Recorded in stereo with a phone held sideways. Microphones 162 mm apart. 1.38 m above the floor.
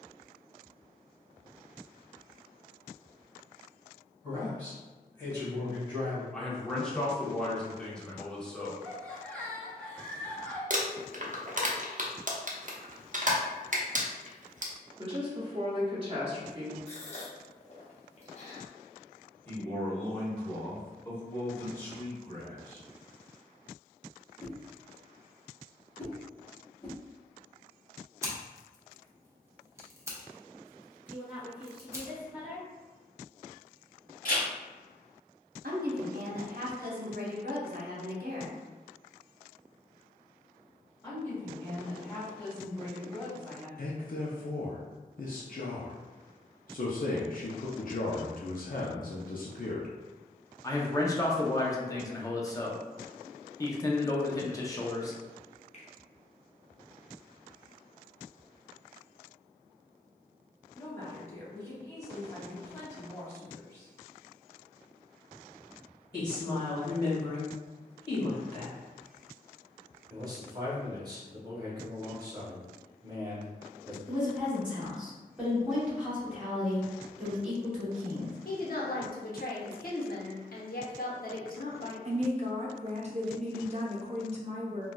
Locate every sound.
4.2 s a man speaking: 25° left (ahead or behind), 1.7 m
6.3 s a man speaking: 5° left (ahead or behind), 0.9 m
8.8 s laughter: 10° left (ahead or behind), 1.3 m
10.7 s crumpling: 55° right (ahead or behind), 0.5 m
15.0 s a woman speaking: 35° right (ahead or behind), 1.3 m
16.9 s a gasp: 40° left (ahead or behind), 0.8 m
19.4 s a man speaking: 15° left (ahead or behind), 1.1 m
24.4 s a whoosh: 35° left (ahead or behind), 1.1 m
28.2 s scissors: 15° right (ahead or behind), 0.7 m
31.1 s a woman speaking: 10° right (ahead or behind), 1.6 m
34.2 s a zipper: 55° left (ahead or behind), 1.1 m
35.6 s a woman speaking: 65° right (ahead or behind), 0.9 m
41.0 s a woman speaking: 15° left (ahead or behind), 1.8 m
43.8 s a man speaking: 60° left (ahead or behind), 0.5 m
50.6 s a man speaking: 20° left (ahead or behind), 0.6 m
55.7 s a finger snap: 45° left (ahead or behind), 0.7 m
60.8 s a woman speaking: 15° left (ahead or behind), 1.4 m
66.1 s a woman speaking: 25° left (ahead or behind), 1.6 m
70.1 s a man speaking: 25° right (ahead or behind), 0.9 m
74.1 s a woman speaking: 10° right (ahead or behind), 1.8 m
78.5 s a woman speaking: 65° left (ahead or behind), 0.9 m
82.0 s a woman speaking: 45° right (ahead or behind), 0.7 m